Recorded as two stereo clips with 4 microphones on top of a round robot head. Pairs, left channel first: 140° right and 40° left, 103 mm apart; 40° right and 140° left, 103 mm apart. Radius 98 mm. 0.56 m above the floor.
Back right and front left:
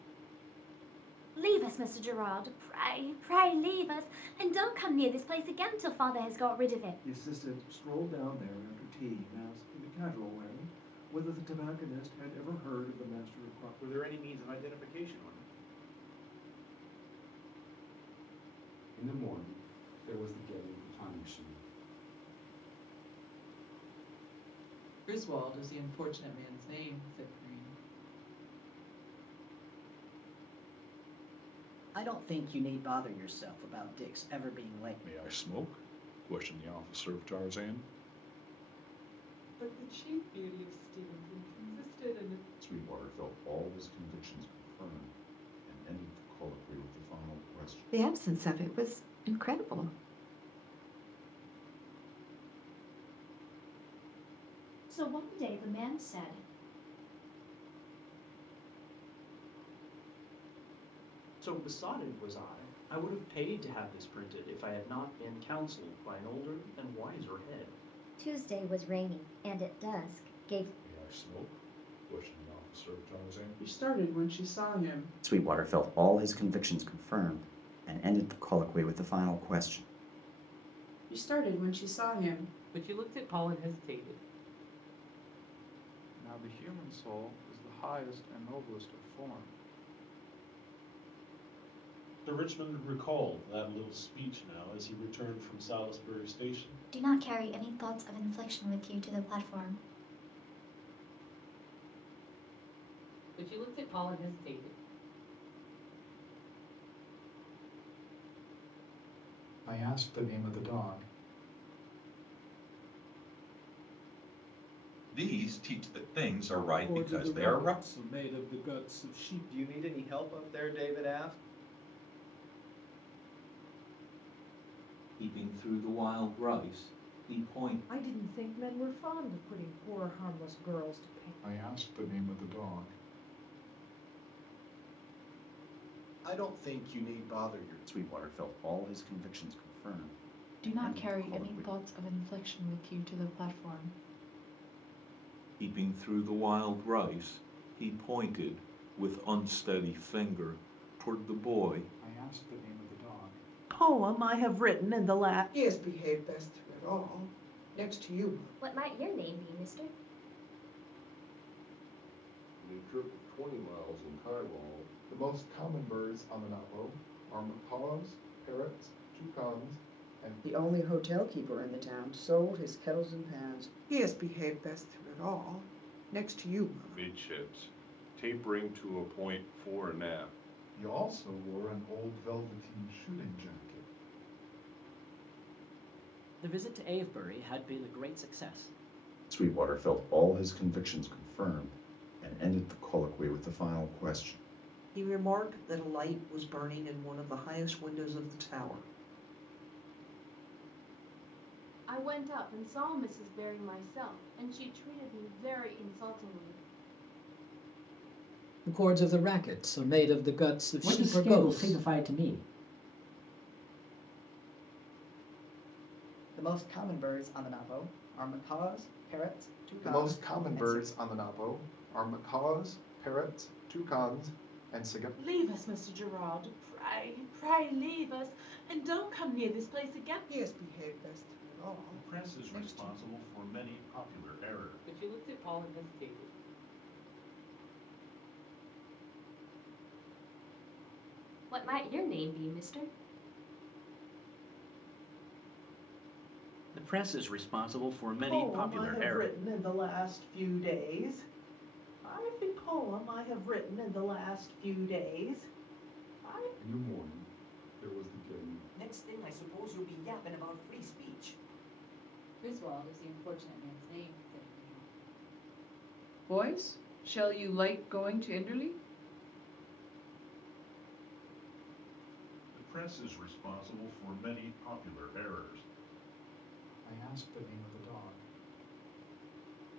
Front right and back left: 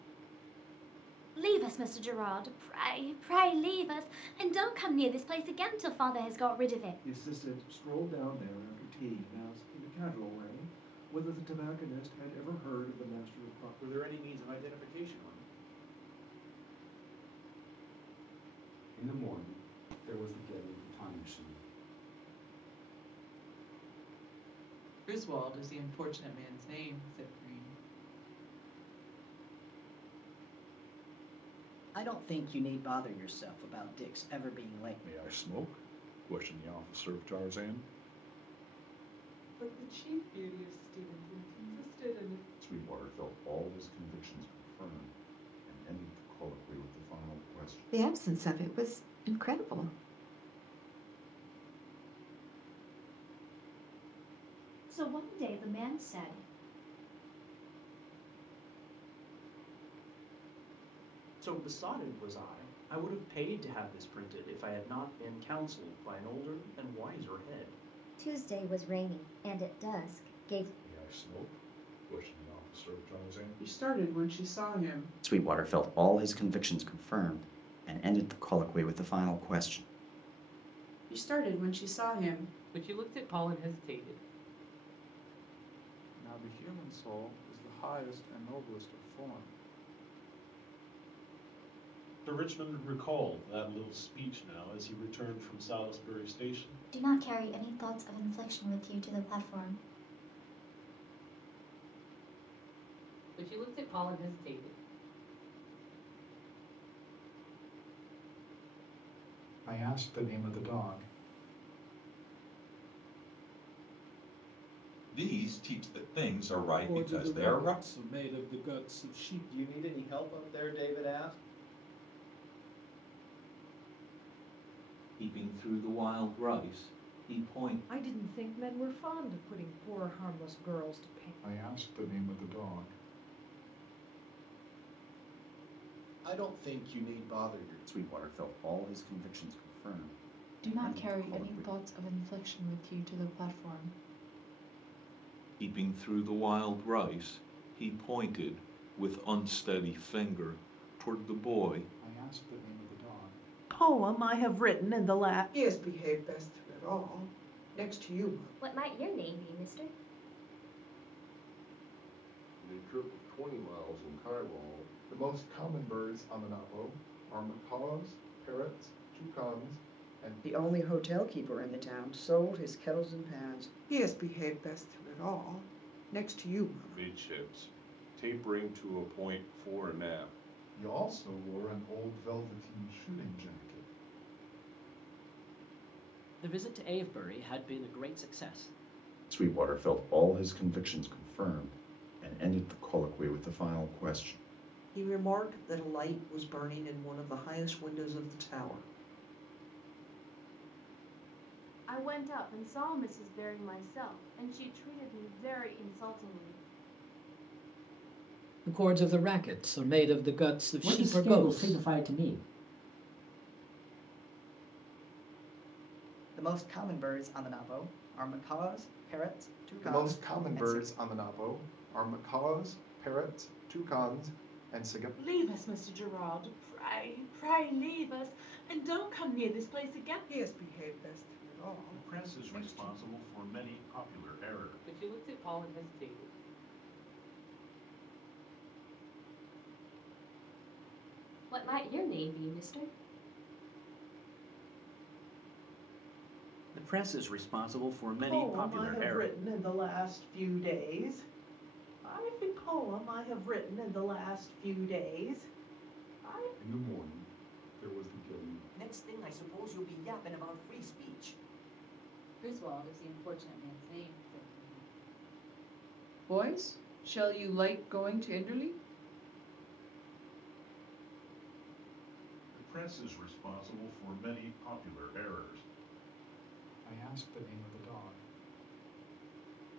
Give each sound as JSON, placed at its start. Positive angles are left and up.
{"t": 1.4, "sound": "a woman speaking", "azimuth_deg": 75, "distance_m": 0.6}
{"t": 7.0, "sound": "a man speaking", "azimuth_deg": -110, "distance_m": 1.0}
{"t": 13.8, "sound": "a man speaking", "azimuth_deg": 160, "distance_m": 1.0}
{"t": 19.0, "sound": "a man speaking", "azimuth_deg": -110, "distance_m": 1.8}
{"t": 25.1, "sound": "a woman speaking", "azimuth_deg": -125, "distance_m": 1.4}
{"t": 31.9, "sound": "a man speaking", "azimuth_deg": 5, "distance_m": 0.6}
{"t": 35.0, "sound": "a man speaking", "azimuth_deg": 135, "distance_m": 0.6}
{"t": 39.6, "sound": "a woman speaking", "azimuth_deg": -145, "distance_m": 2.5}
{"t": 42.6, "sound": "a man speaking", "azimuth_deg": -110, "distance_m": 2.5}
{"t": 47.9, "sound": "a woman speaking", "azimuth_deg": 95, "distance_m": 0.7}
{"t": 54.9, "sound": "a woman speaking", "azimuth_deg": -155, "distance_m": 1.0}
{"t": 61.4, "sound": "a woman speaking", "azimuth_deg": -170, "distance_m": 1.1}
{"t": 68.2, "sound": "a woman speaking", "azimuth_deg": -75, "distance_m": 0.7}
{"t": 70.8, "sound": "a man speaking", "azimuth_deg": -145, "distance_m": 2.5}
{"t": 73.6, "sound": "a woman speaking", "azimuth_deg": -135, "distance_m": 1.4}
{"t": 75.2, "sound": "a man speaking", "azimuth_deg": 45, "distance_m": 0.6}
{"t": 81.1, "sound": "a woman speaking", "azimuth_deg": -125, "distance_m": 1.5}
{"t": 82.7, "sound": "a man speaking", "azimuth_deg": 80, "distance_m": 0.6}
{"t": 86.2, "sound": "a man speaking", "azimuth_deg": -65, "distance_m": 0.8}
{"t": 92.3, "sound": "a man speaking", "azimuth_deg": -105, "distance_m": 1.6}
{"t": 96.9, "sound": "a woman speaking", "azimuth_deg": -55, "distance_m": 1.1}
{"t": 103.4, "sound": "a man speaking", "azimuth_deg": -135, "distance_m": 2.5}
{"t": 109.7, "sound": "a man speaking", "azimuth_deg": -115, "distance_m": 3.0}
{"t": 115.1, "sound": "a man speaking", "azimuth_deg": -65, "distance_m": 0.9}
{"t": 116.7, "sound": "a man speaking", "azimuth_deg": 175, "distance_m": 0.7}
{"t": 119.5, "sound": "a man speaking", "azimuth_deg": -40, "distance_m": 0.9}
{"t": 125.2, "sound": "a man speaking", "azimuth_deg": -100, "distance_m": 1.7}
{"t": 127.9, "sound": "a woman speaking", "azimuth_deg": -140, "distance_m": 0.6}
{"t": 131.4, "sound": "a man speaking", "azimuth_deg": 100, "distance_m": 1.2}
{"t": 136.2, "sound": "a man speaking", "azimuth_deg": 170, "distance_m": 0.9}
{"t": 137.9, "sound": "a man speaking", "azimuth_deg": 125, "distance_m": 0.6}
{"t": 140.6, "sound": "a woman speaking", "azimuth_deg": 155, "distance_m": 0.8}
{"t": 145.6, "sound": "a man speaking", "azimuth_deg": 30, "distance_m": 0.6}
{"t": 152.0, "sound": "a man speaking", "azimuth_deg": 155, "distance_m": 1.2}
{"t": 153.7, "sound": "a woman speaking", "azimuth_deg": 10, "distance_m": 0.6}
{"t": 155.5, "sound": "a woman speaking", "azimuth_deg": -130, "distance_m": 2.5}
{"t": 158.6, "sound": "a woman speaking", "azimuth_deg": 15, "distance_m": 0.9}
{"t": 162.6, "sound": "a man speaking", "azimuth_deg": -130, "distance_m": 2.5}
{"t": 165.1, "sound": "a man speaking", "azimuth_deg": -135, "distance_m": 1.8}
{"t": 170.4, "sound": "a woman speaking", "azimuth_deg": 45, "distance_m": 0.7}
{"t": 173.9, "sound": "a woman speaking", "azimuth_deg": 5, "distance_m": 0.7}
{"t": 176.9, "sound": "a man speaking", "azimuth_deg": 155, "distance_m": 0.8}
{"t": 180.8, "sound": "a man speaking", "azimuth_deg": -85, "distance_m": 1.2}
{"t": 186.4, "sound": "a man speaking", "azimuth_deg": 20, "distance_m": 0.6}
{"t": 189.3, "sound": "a man speaking", "azimuth_deg": -150, "distance_m": 1.1}
{"t": 194.9, "sound": "a woman speaking", "azimuth_deg": 0, "distance_m": 0.9}
{"t": 201.9, "sound": "a woman speaking", "azimuth_deg": 20, "distance_m": 0.9}
{"t": 208.7, "sound": "a man speaking", "azimuth_deg": -150, "distance_m": 0.6}
{"t": 210.8, "sound": "a man speaking", "azimuth_deg": 115, "distance_m": 1.5}
{"t": 216.4, "sound": "a man speaking", "azimuth_deg": -130, "distance_m": 0.9}
{"t": 219.8, "sound": "a man speaking", "azimuth_deg": -175, "distance_m": 1.0}
{"t": 225.2, "sound": "a woman speaking", "azimuth_deg": 10, "distance_m": 0.7}
{"t": 230.3, "sound": "a woman speaking", "azimuth_deg": 20, "distance_m": 0.8}
{"t": 231.9, "sound": "a man speaking", "azimuth_deg": -120, "distance_m": 3.0}
{"t": 234.9, "sound": "a man speaking", "azimuth_deg": -130, "distance_m": 2.5}
{"t": 241.5, "sound": "a woman speaking", "azimuth_deg": -40, "distance_m": 1.1}
{"t": 246.7, "sound": "a man speaking", "azimuth_deg": 115, "distance_m": 0.7}
{"t": 248.2, "sound": "a woman speaking", "azimuth_deg": -165, "distance_m": 1.5}
{"t": 252.6, "sound": "a woman speaking", "azimuth_deg": -130, "distance_m": 2.0}
{"t": 256.6, "sound": "a man speaking", "azimuth_deg": -125, "distance_m": 2.5}
{"t": 258.8, "sound": "a man speaking", "azimuth_deg": -120, "distance_m": 2.0}
{"t": 262.4, "sound": "a woman speaking", "azimuth_deg": -115, "distance_m": 2.5}
{"t": 266.3, "sound": "a woman speaking", "azimuth_deg": 170, "distance_m": 0.9}
{"t": 272.5, "sound": "a man speaking", "azimuth_deg": -120, "distance_m": 1.7}
{"t": 276.8, "sound": "a man speaking", "azimuth_deg": -110, "distance_m": 1.5}